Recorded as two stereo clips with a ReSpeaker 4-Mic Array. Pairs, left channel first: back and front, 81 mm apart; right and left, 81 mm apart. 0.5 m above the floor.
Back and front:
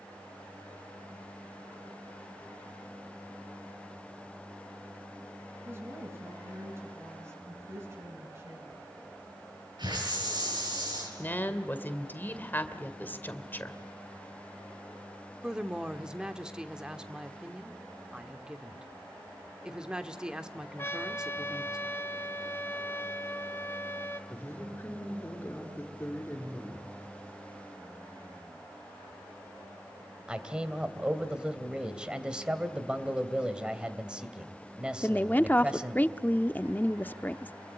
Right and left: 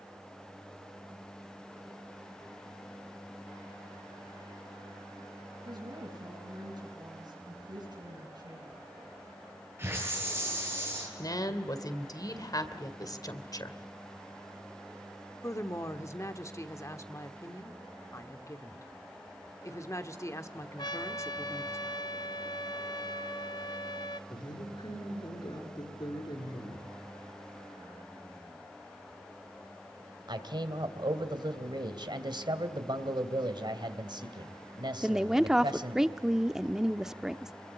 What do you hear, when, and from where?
5.7 s a woman speaking: 55° left, 8.5 m
9.8 s a hiss: 30° left, 8.5 m
11.2 s a woman speaking: 115° right, 2.5 m
15.4 s a woman speaking: 75° right, 1.5 m
20.8 s a trumpet: 120° right, 1.0 m
24.3 s a woman speaking: 115° right, 7.5 m
30.3 s a man speaking: 80° left, 2 m
35.0 s a woman speaking: 160° left, 0.7 m